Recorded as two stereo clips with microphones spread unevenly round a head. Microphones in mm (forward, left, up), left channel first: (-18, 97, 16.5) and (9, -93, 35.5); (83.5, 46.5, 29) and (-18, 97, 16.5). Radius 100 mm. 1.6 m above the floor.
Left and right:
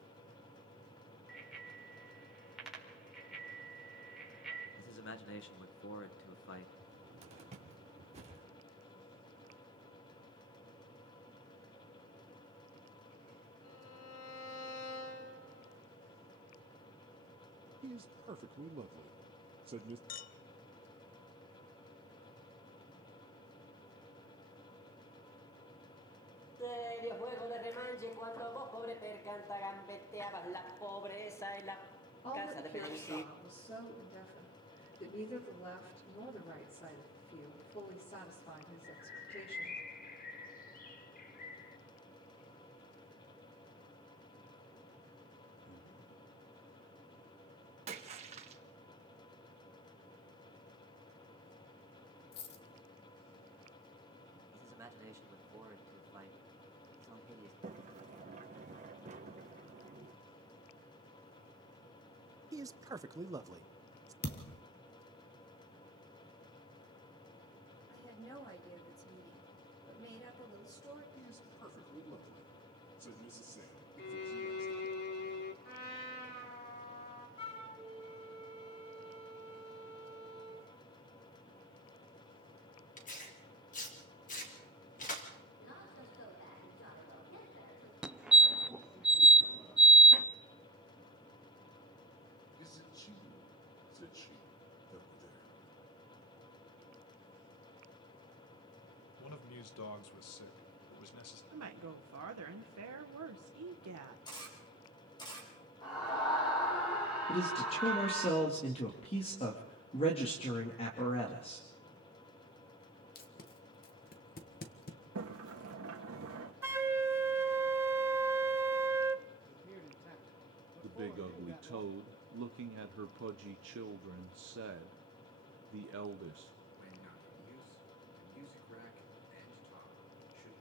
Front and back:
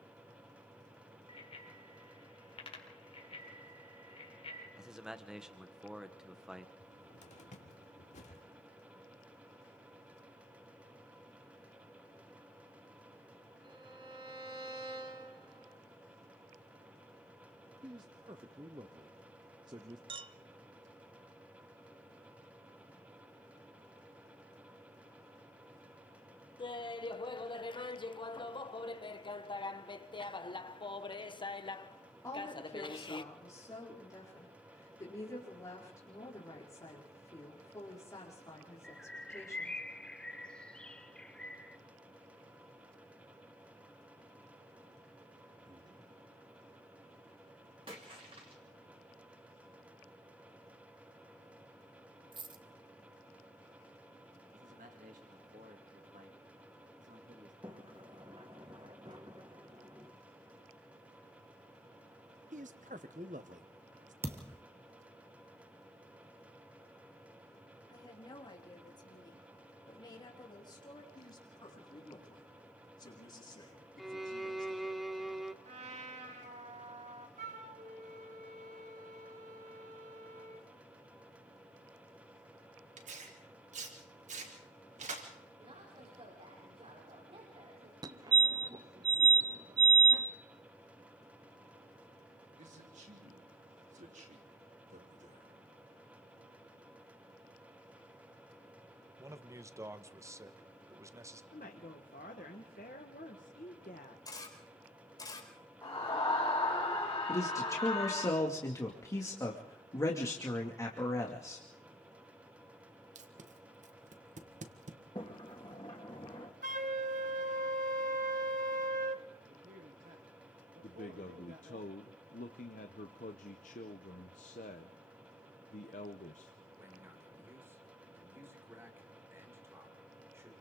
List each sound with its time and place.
1.3 s a bicycle bell: 5° left, 4.5 m
4.8 s a man speaking: 70° left, 1.3 m
6.8 s a cupboard door: 25° right, 2.5 m
13.6 s a violin: 105° left, 6 m
17.8 s a man speaking: 145° right, 0.8 m
20.1 s a clink: 130° left, 0.6 m
26.6 s laughter: 20° left, 1.4 m
32.2 s a woman speaking: 35° left, 5 m
38.8 s a bird: 50° left, 1.1 m
45.6 s breathing: 100° left, 3.5 m
47.9 s a splash: 140° right, 1.8 m
52.3 s a dropped coin: 120° left, 1.4 m
54.5 s a man speaking: 155° right, 1.8 m
57.6 s a sliding door: 135° right, 1.4 m
62.5 s a man speaking: 155° right, 0.8 m
64.2 s a thud: 90° left, 2.0 m
67.9 s a woman speaking: 25° left, 3.5 m
71.2 s a man speaking: 30° left, 9 m
74.0 s a violin: 60° left, 1.9 m
75.6 s a trumpet: 140° left, 5 m
77.4 s a flute: 165° left, 4 m
83.0 s tearing paper: 150° left, 3.5 m
85.6 s a woman speaking: 120° left, 6 m
88.0 s a fire alarm: 170° right, 0.8 m
92.6 s a man speaking: 170° left, 3.5 m
99.2 s a man speaking: 90° left, 1.4 m
101.5 s a woman speaking: 70° right, 1.4 m
104.2 s a camera shutter: 30° left, 5 m
105.8 s a scream: 30° left, 6.5 m
107.3 s a man speaking: 35° left, 2.5 m
113.2 s tape being pulled: 145° left, 1.7 m
115.2 s a sliding door: 90° right, 1.8 m
116.6 s a flute: 160° right, 0.8 m
119.4 s a man speaking: 175° left, 1.3 m
120.8 s a man speaking: 55° right, 0.8 m
126.8 s a man speaking: 85° left, 6.5 m